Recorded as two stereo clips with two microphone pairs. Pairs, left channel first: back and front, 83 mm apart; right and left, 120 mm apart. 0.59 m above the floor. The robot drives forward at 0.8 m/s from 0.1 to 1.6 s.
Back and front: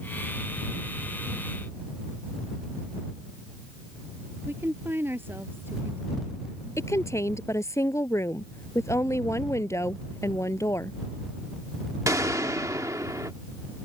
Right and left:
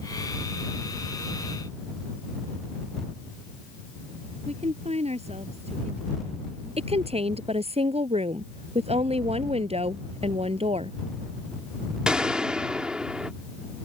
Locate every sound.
4.5 s a woman speaking: 65° left
6.8 s a woman speaking: 125° left
12.1 s a gunshot: 15° left